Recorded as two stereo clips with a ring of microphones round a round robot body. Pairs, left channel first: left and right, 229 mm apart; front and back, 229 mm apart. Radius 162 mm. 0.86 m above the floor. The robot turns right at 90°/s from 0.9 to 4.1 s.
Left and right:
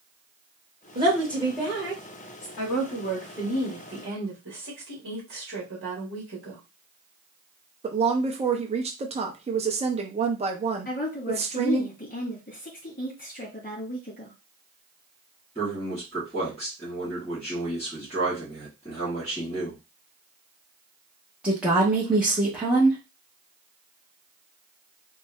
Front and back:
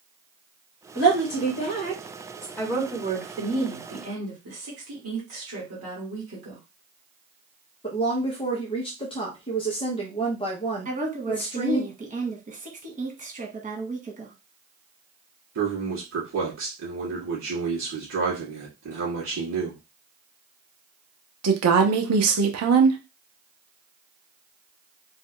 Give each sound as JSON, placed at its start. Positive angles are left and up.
{"t": 0.9, "sound": "a woman speaking", "azimuth_deg": -55, "distance_m": 1.5}
{"t": 2.6, "sound": "a woman speaking", "azimuth_deg": 80, "distance_m": 1.6}
{"t": 7.8, "sound": "a woman speaking", "azimuth_deg": -50, "distance_m": 0.6}
{"t": 10.8, "sound": "a woman speaking", "azimuth_deg": 135, "distance_m": 1.3}
{"t": 15.6, "sound": "a man speaking", "azimuth_deg": 175, "distance_m": 2.0}
{"t": 21.4, "sound": "a woman speaking", "azimuth_deg": -175, "distance_m": 0.9}